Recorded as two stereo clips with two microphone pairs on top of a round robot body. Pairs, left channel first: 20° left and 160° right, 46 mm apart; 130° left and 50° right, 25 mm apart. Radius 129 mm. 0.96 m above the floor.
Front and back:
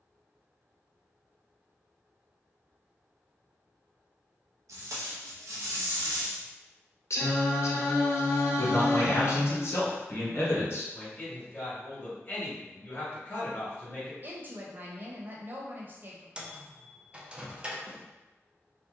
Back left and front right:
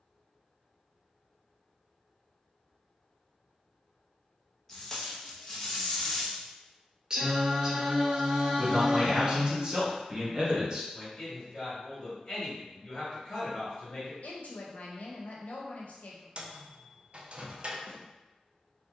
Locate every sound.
4.7 s tape being pulled: 150° right, 0.5 m
7.1 s singing: 20° left, 0.9 m
8.6 s a man speaking: 15° left, 1.5 m
10.9 s a man speaking: 75° left, 1.5 m
14.2 s a woman speaking: 150° left, 0.9 m
16.4 s a microwave: 90° right, 0.6 m
17.9 s a snare drum: 170° left, 0.7 m